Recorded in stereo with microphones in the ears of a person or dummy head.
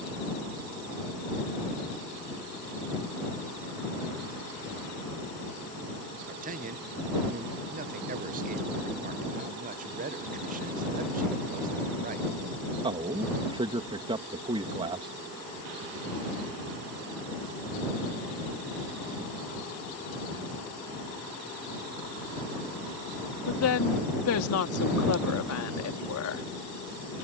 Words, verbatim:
D'Artagnan, whom nothing ever escaped from, remarked how much redder Tricia's left cheek was than the right. Oh, Trigger picked up the Pouilly glass. But then there's not so clever a man anywhere.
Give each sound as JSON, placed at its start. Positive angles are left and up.
{"t": 6.3, "sound": "a man speaking", "side_deg": -40}
{"t": 12.8, "sound": "a man speaking", "side_deg": -25}
{"t": 23.5, "sound": "a woman speaking", "side_deg": 85}